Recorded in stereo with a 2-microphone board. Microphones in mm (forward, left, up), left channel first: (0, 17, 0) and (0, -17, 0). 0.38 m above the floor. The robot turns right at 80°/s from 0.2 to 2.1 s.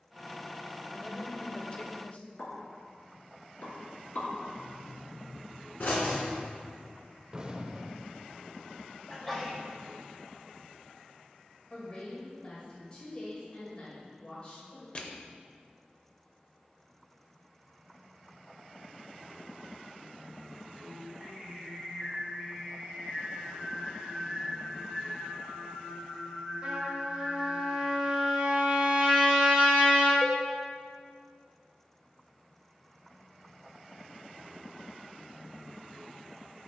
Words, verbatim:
A rain lasting two days and night washed the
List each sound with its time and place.
0.9 s a woman speaking: 5° right, 1.0 m; by 2.3 s 90° left, 1.0 m
2.4 s a pop: 55° left (ahead or behind), 2.5 m
4.6 s a pop: 65° left (ahead or behind), 2.5 m
7.3 s an explosion: 25° right (ahead or behind), 0.6 m
9.1 s a sneeze: 20° left (ahead or behind), 1.7 m
11.7 s a woman speaking: 35° left (ahead or behind), 1.9 m
14.9 s crushing: 35° left (ahead or behind), 0.8 m
20.7 s singing: 15° right (ahead or behind), 1.5 m
26.6 s a trumpet: 35° right (ahead or behind), 2 m
30.2 s a cowbell: 5° left (ahead or behind), 0.8 m